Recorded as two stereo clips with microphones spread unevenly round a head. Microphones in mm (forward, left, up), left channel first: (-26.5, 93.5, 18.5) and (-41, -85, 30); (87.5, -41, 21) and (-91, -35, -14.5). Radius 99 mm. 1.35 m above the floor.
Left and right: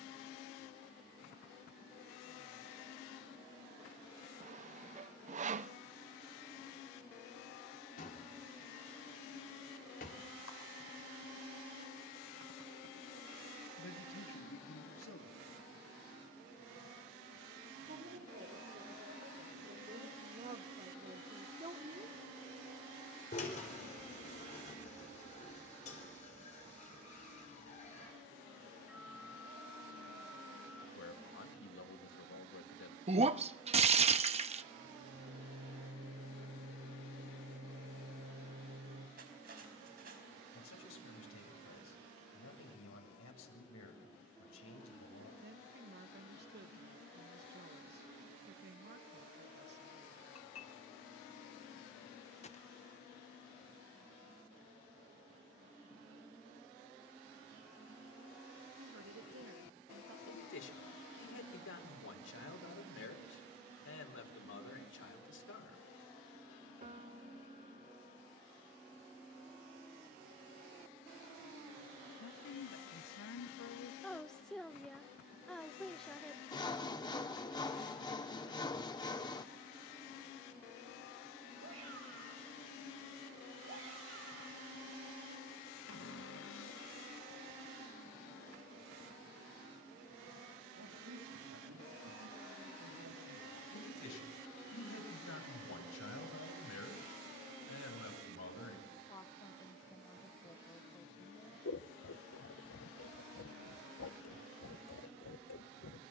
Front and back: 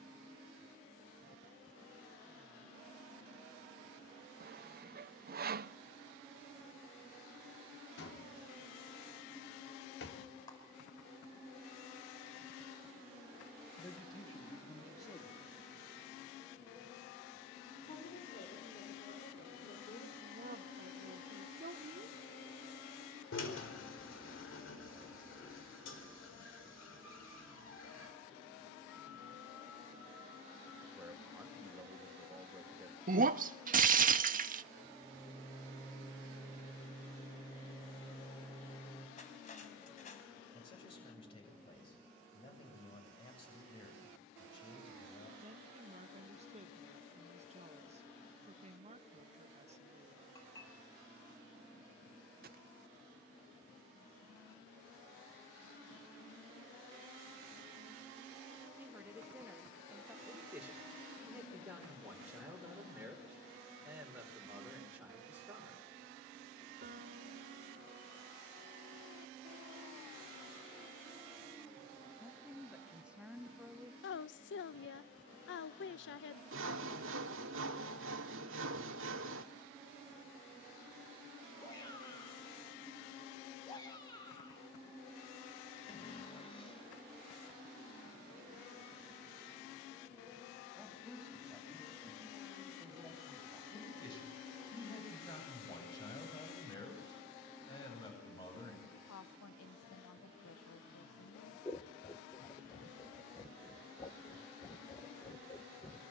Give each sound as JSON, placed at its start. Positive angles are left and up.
{"t": 4.4, "sound": "sawing", "azimuth_deg": -145, "distance_m": 0.6}
{"t": 8.0, "sound": "a door slam", "azimuth_deg": 30, "distance_m": 2.0}
{"t": 10.5, "sound": "a clap", "azimuth_deg": 70, "distance_m": 5.0}
{"t": 13.8, "sound": "a man speaking", "azimuth_deg": 75, "distance_m": 2.0}
{"t": 17.8, "sound": "a woman speaking", "azimuth_deg": -45, "distance_m": 4.5}
{"t": 20.2, "sound": "a woman speaking", "azimuth_deg": -150, "distance_m": 1.2}
{"t": 23.3, "sound": "a drill", "azimuth_deg": 30, "distance_m": 4.5}
{"t": 28.9, "sound": "a flute", "azimuth_deg": -10, "distance_m": 3.0}
{"t": 30.9, "sound": "a man speaking", "azimuth_deg": 100, "distance_m": 2.5}
{"t": 33.1, "sound": "breaking glass", "azimuth_deg": -140, "distance_m": 0.9}
{"t": 34.8, "sound": "a microwave", "azimuth_deg": -65, "distance_m": 4.5}
{"t": 39.2, "sound": "cutlery clinking", "azimuth_deg": -45, "distance_m": 5.0}
{"t": 40.5, "sound": "a man speaking", "azimuth_deg": 65, "distance_m": 8.0}
{"t": 45.4, "sound": "a woman speaking", "azimuth_deg": -125, "distance_m": 1.2}
{"t": 50.4, "sound": "dishes clattering", "azimuth_deg": 75, "distance_m": 7.0}
{"t": 52.4, "sound": "a gunshot", "azimuth_deg": 140, "distance_m": 1.0}
{"t": 58.8, "sound": "a woman speaking", "azimuth_deg": -100, "distance_m": 2.0}
{"t": 60.3, "sound": "a man speaking", "azimuth_deg": 95, "distance_m": 4.5}
{"t": 66.8, "sound": "a piano", "azimuth_deg": -140, "distance_m": 2.5}
{"t": 72.2, "sound": "a woman speaking", "azimuth_deg": 90, "distance_m": 0.6}
{"t": 74.0, "sound": "a woman speaking", "azimuth_deg": -5, "distance_m": 0.8}
{"t": 76.5, "sound": "sawing", "azimuth_deg": 150, "distance_m": 1.5}
{"t": 81.6, "sound": "a shout", "azimuth_deg": -70, "distance_m": 5.0}
{"t": 85.9, "sound": "a cupboard door", "azimuth_deg": 65, "distance_m": 1.6}
{"t": 90.8, "sound": "a man speaking", "azimuth_deg": -90, "distance_m": 7.5}
{"t": 93.7, "sound": "a man speaking", "azimuth_deg": 70, "distance_m": 9.0}
{"t": 98.9, "sound": "a woman speaking", "azimuth_deg": 15, "distance_m": 0.8}
{"t": 101.7, "sound": "scissors", "azimuth_deg": 70, "distance_m": 1.1}